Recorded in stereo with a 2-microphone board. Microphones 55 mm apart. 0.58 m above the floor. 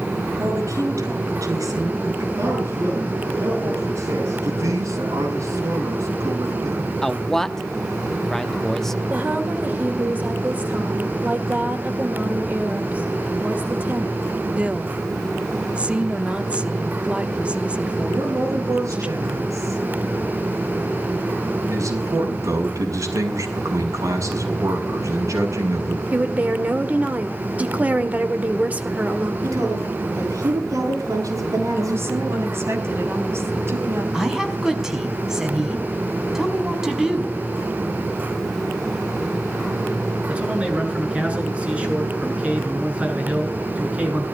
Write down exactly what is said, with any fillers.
While the king talked to Jason, these are the sons of Gomer. A what? Cried the voice. The home of the Hebrews at this time, like that of the modern Arabs, was the tent. Bill, seen or not seen, flight was easy for her. Your mother was generous. It's important, though, to distinguish between classes of workers and judging of the... He would bear no denial, declaring that it would be worse for her alone. He told her that he would gather bunches of bananas. It was so unexpected, it almost took him out. I have good tea, said he. Tell me what to do. I told him they run from a castle to the seashore, from a cave on one side of a hill to a cave on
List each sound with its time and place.
0.4 s a woman speaking: 80° right, 8 m
2.4 s a man speaking: 70° right (ahead or behind), 8 m
4.4 s a man speaking: 80° right, 6 m
7.0 s a man speaking: 5° left (ahead or behind), 0.9 m
9.1 s a woman speaking: 40° right (ahead or behind), 2.5 m
14.6 s a woman speaking: 20° right (ahead or behind), 0.8 m
18.1 s a woman speaking: 70° right (ahead or behind), 9 m
21.7 s a man speaking: 80° right, 6 m
26.1 s a woman speaking: 30° right (ahead or behind), 1.8 m
29.4 s a woman speaking: 80° right, 7 m
31.8 s a woman speaking: 50° right (ahead or behind), 4 m
34.1 s a woman speaking: 10° right (ahead or behind), 5 m
40.3 s a man speaking: 25° right (ahead or behind), 7 m